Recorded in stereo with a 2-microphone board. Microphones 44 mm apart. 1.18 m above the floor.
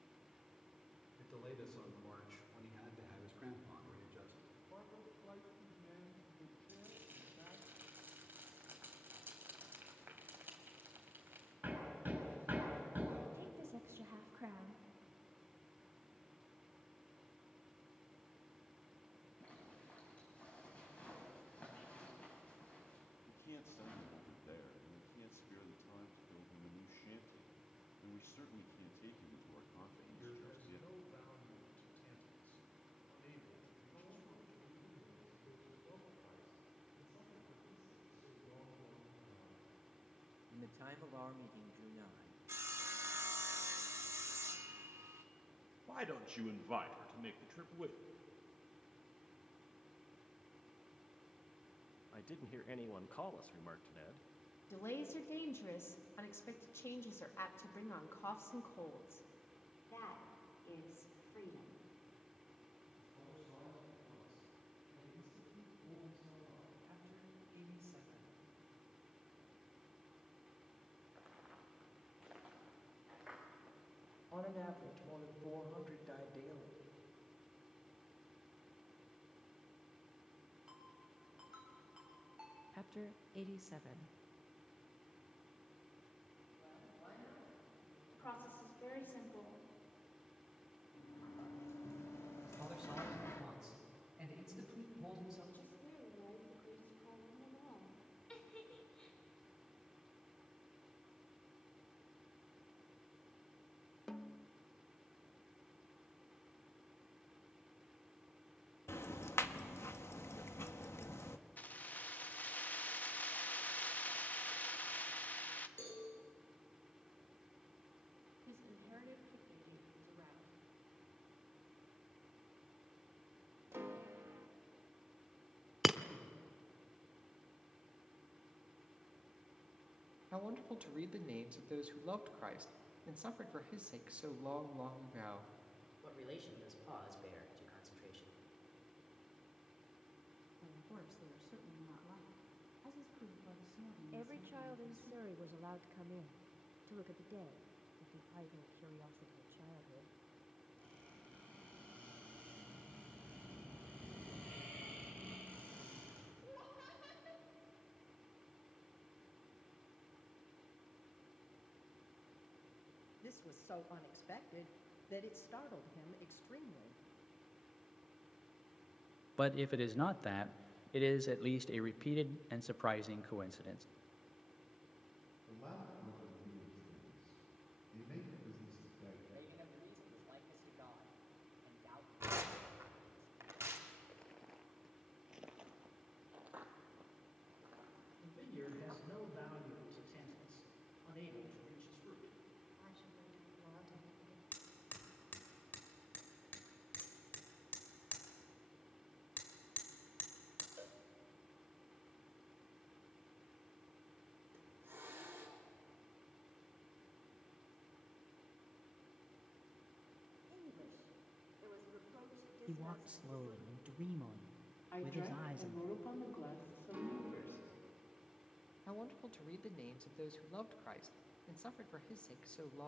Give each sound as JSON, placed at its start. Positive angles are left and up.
{"t": 1.2, "sound": "a man speaking", "side_deg": 20, "distance_m": 5.0}
{"t": 4.7, "sound": "a man speaking", "side_deg": 20, "distance_m": 1.9}
{"t": 6.7, "sound": "frying", "side_deg": -45, "distance_m": 3.0}
{"t": 11.6, "sound": "hammering", "side_deg": -45, "distance_m": 5.5}
{"t": 13.3, "sound": "a woman speaking", "side_deg": -65, "distance_m": 1.9}
{"t": 19.4, "sound": "a zipper", "side_deg": 30, "distance_m": 8.0}
{"t": 23.3, "sound": "a man speaking", "side_deg": 70, "distance_m": 2.0}
{"t": 29.8, "sound": "a man speaking", "side_deg": 35, "distance_m": 4.0}
{"t": 33.9, "sound": "a man speaking", "side_deg": 80, "distance_m": 5.0}
{"t": 40.5, "sound": "a man speaking", "side_deg": -65, "distance_m": 1.4}
{"t": 42.5, "sound": "sawing", "side_deg": -80, "distance_m": 1.5}
{"t": 45.9, "sound": "a man speaking", "side_deg": -20, "distance_m": 1.4}
{"t": 52.1, "sound": "a man speaking", "side_deg": 30, "distance_m": 0.7}
{"t": 54.7, "sound": "a woman speaking", "side_deg": 65, "distance_m": 2.0}
{"t": 59.9, "sound": "a woman speaking", "side_deg": 75, "distance_m": 4.0}
{"t": 63.0, "sound": "a man speaking", "side_deg": 15, "distance_m": 9.5}
{"t": 66.8, "sound": "a woman speaking", "side_deg": -75, "distance_m": 3.0}
{"t": 71.2, "sound": "footsteps", "side_deg": 5, "distance_m": 4.5}
{"t": 74.3, "sound": "a woman speaking", "side_deg": 10, "distance_m": 3.0}
{"t": 80.7, "sound": "a ringtone", "side_deg": -20, "distance_m": 4.5}
{"t": 82.7, "sound": "a woman speaking", "side_deg": -5, "distance_m": 0.6}
{"t": 86.6, "sound": "a woman speaking", "side_deg": 40, "distance_m": 6.5}
{"t": 88.1, "sound": "a woman speaking", "side_deg": 45, "distance_m": 4.5}
{"t": 90.9, "sound": "a sliding door", "side_deg": 80, "distance_m": 2.5}
{"t": 92.4, "sound": "a man speaking", "side_deg": -15, "distance_m": 6.5}
{"t": 95.5, "sound": "a woman speaking", "side_deg": 40, "distance_m": 3.5}
{"t": 98.3, "sound": "a giggle", "side_deg": 15, "distance_m": 3.5}
{"t": 104.1, "sound": "a snare drum", "side_deg": 10, "distance_m": 0.7}
{"t": 108.9, "sound": "ticking", "side_deg": 70, "distance_m": 1.0}
{"t": 111.6, "sound": "keys jangling", "side_deg": 40, "distance_m": 1.0}
{"t": 115.8, "sound": "a cowbell", "side_deg": 55, "distance_m": 9.0}
{"t": 118.5, "sound": "a woman speaking", "side_deg": -80, "distance_m": 2.5}
{"t": 123.7, "sound": "a piano", "side_deg": -60, "distance_m": 1.5}
{"t": 125.8, "sound": "breaking glass", "side_deg": -5, "distance_m": 0.8}
{"t": 130.3, "sound": "a man speaking", "side_deg": -25, "distance_m": 1.5}
{"t": 136.0, "sound": "a man speaking", "side_deg": -5, "distance_m": 3.5}
{"t": 140.6, "sound": "a woman speaking", "side_deg": -10, "distance_m": 2.0}
{"t": 144.1, "sound": "a woman speaking", "side_deg": -50, "distance_m": 1.1}
{"t": 150.8, "sound": "a squeak", "side_deg": 35, "distance_m": 7.5}
{"t": 156.4, "sound": "laughter", "side_deg": 10, "distance_m": 1.7}
{"t": 163.2, "sound": "a woman speaking", "side_deg": 60, "distance_m": 1.2}
{"t": 169.4, "sound": "a man speaking", "side_deg": 10, "distance_m": 0.6}
{"t": 175.5, "sound": "a man speaking", "side_deg": 20, "distance_m": 7.5}
{"t": 179.3, "sound": "a man speaking", "side_deg": -80, "distance_m": 2.5}
{"t": 182.2, "sound": "tearing paper", "side_deg": -75, "distance_m": 2.5}
{"t": 184.1, "sound": "footsteps", "side_deg": 25, "distance_m": 1.3}
{"t": 188.2, "sound": "a man speaking", "side_deg": 25, "distance_m": 4.5}
{"t": 192.8, "sound": "a woman speaking", "side_deg": -10, "distance_m": 4.0}
{"t": 194.5, "sound": "hammering", "side_deg": 40, "distance_m": 2.5}
{"t": 200.8, "sound": "a cowbell", "side_deg": -55, "distance_m": 1.7}
{"t": 204.5, "sound": "a hiss", "side_deg": -55, "distance_m": 4.5}
{"t": 210.5, "sound": "a woman speaking", "side_deg": -80, "distance_m": 3.0}
{"t": 212.7, "sound": "a man speaking", "side_deg": -25, "distance_m": 1.0}
{"t": 214.9, "sound": "a woman speaking", "side_deg": 55, "distance_m": 3.5}
{"t": 216.9, "sound": "a piano", "side_deg": -35, "distance_m": 5.0}
{"t": 218.9, "sound": "a man speaking", "side_deg": 25, "distance_m": 1.0}